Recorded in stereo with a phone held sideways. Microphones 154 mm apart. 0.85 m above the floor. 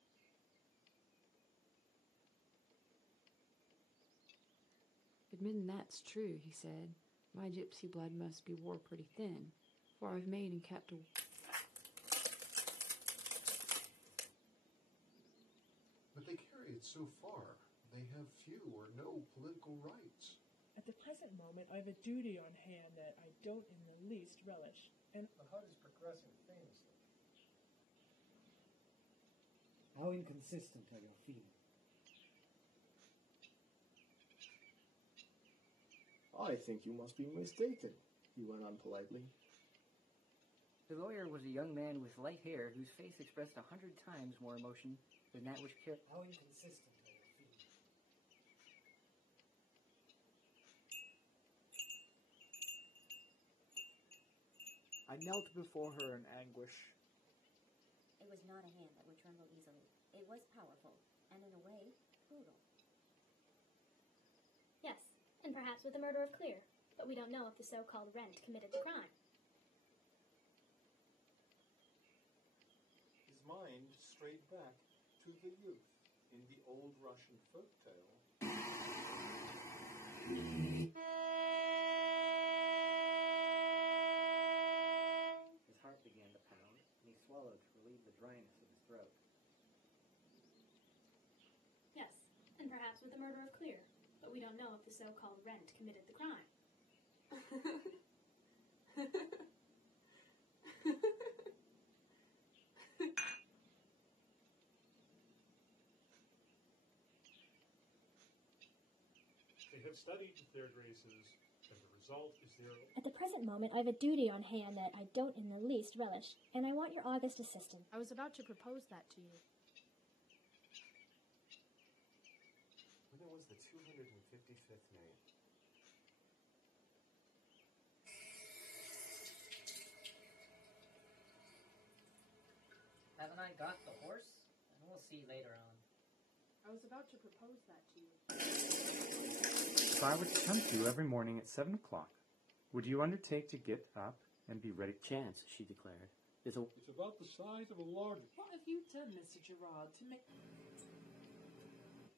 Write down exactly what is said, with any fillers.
Admitting that's true, he said. My gypsy blood must be wore pretty thin, for I've made and kept a... But they carry it so far. They have few or no political rights. At the present moment, I have a duty on hand that I don't in the least relish. And the H U D is progressing famously. How inconsistent are your feelings? I think you must be mistaken, he went on politely. The lawyer was a young man with light hair whose face expressed a hundred times more emotion than that which kept... How inconsistent are your feelings? I knelt before her in anguish. It was not a hand that would tremble easily. It was powerful, and in a way, brutal. Yes, and perhaps with the murder of Clear, but we don't know if the so-called Rent committed the crime. His mind strayed back to the youth in the old Russian folktale. His heart began to pound, and he swallowed to relieve the dryness of his throat. Yes, and perhaps with the murder of Clear, but we don't know if the so-called Rent committed the crime. They have studied their graces, and the result is their... At the present moment, I have a duty on hand that I don't in the least relish, and I want your august assistance. I was about to propose that to you. When was the two hundred fifty-fifth night? Haven't I got the horse? And we'll see later on. I was about to propose that to you. If I were to come to you every morning at seven o'clock, would you undertake to get up and be ready? Chance, she declared. It's, a... it's about the size of a large... What have you done, Mister Gerard, to make...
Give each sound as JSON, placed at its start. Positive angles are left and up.
{"t": 5.3, "sound": "a woman speaking", "side_deg": 0, "distance_m": 0.6}
{"t": 11.2, "sound": "a crack", "side_deg": -20, "distance_m": 1.7}
{"t": 16.1, "sound": "a man speaking", "side_deg": 35, "distance_m": 3.0}
{"t": 20.8, "sound": "a woman speaking", "side_deg": 55, "distance_m": 0.8}
{"t": 25.4, "sound": "a man speaking", "side_deg": -10, "distance_m": 6.0}
{"t": 29.9, "sound": "a man speaking", "side_deg": -55, "distance_m": 1.0}
{"t": 36.3, "sound": "a man speaking", "side_deg": -40, "distance_m": 1.7}
{"t": 40.9, "sound": "a man speaking", "side_deg": -10, "distance_m": 0.9}
{"t": 46.1, "sound": "a man speaking", "side_deg": -45, "distance_m": 4.0}
{"t": 50.9, "sound": "a bell", "side_deg": -30, "distance_m": 1.1}
{"t": 55.1, "sound": "a man speaking", "side_deg": 20, "distance_m": 0.6}
{"t": 58.2, "sound": "a woman speaking", "side_deg": -25, "distance_m": 1.2}
{"t": 64.8, "sound": "a woman speaking", "side_deg": 40, "distance_m": 1.5}
{"t": 68.7, "sound": "a cowbell", "side_deg": -30, "distance_m": 4.0}
{"t": 73.3, "sound": "a man speaking", "side_deg": -20, "distance_m": 4.0}
{"t": 78.4, "sound": "singing", "side_deg": 20, "distance_m": 1.9}
{"t": 81.0, "sound": "a violin", "side_deg": -65, "distance_m": 1.6}
{"t": 85.7, "sound": "a man speaking", "side_deg": -15, "distance_m": 2.0}
{"t": 92.0, "sound": "a woman speaking", "side_deg": 50, "distance_m": 2.5}
{"t": 97.3, "sound": "a giggle", "side_deg": 25, "distance_m": 2.0}
{"t": 103.2, "sound": "dishes clattering", "side_deg": -5, "distance_m": 3.5}
{"t": 109.7, "sound": "a man speaking", "side_deg": 30, "distance_m": 2.5}
{"t": 113.0, "sound": "a woman speaking", "side_deg": -35, "distance_m": 0.7}
{"t": 117.9, "sound": "a woman speaking", "side_deg": 0, "distance_m": 0.5}
{"t": 123.1, "sound": "a man speaking", "side_deg": 15, "distance_m": 2.5}
{"t": 128.1, "sound": "a running tap", "side_deg": 0, "distance_m": 5.5}
{"t": 133.2, "sound": "a man speaking", "side_deg": -15, "distance_m": 5.5}
{"t": 136.6, "sound": "a woman speaking", "side_deg": -10, "distance_m": 1.7}
{"t": 138.3, "sound": "dripping", "side_deg": -60, "distance_m": 1.4}
{"t": 139.9, "sound": "a man speaking", "side_deg": -15, "distance_m": 0.6}
{"t": 145.0, "sound": "a man speaking", "side_deg": 15, "distance_m": 0.6}
{"t": 146.8, "sound": "a man speaking", "side_deg": -40, "distance_m": 1.5}
{"t": 148.4, "sound": "a woman speaking", "side_deg": 50, "distance_m": 1.9}
{"t": 150.3, "sound": "a running tap", "side_deg": -10, "distance_m": 4.0}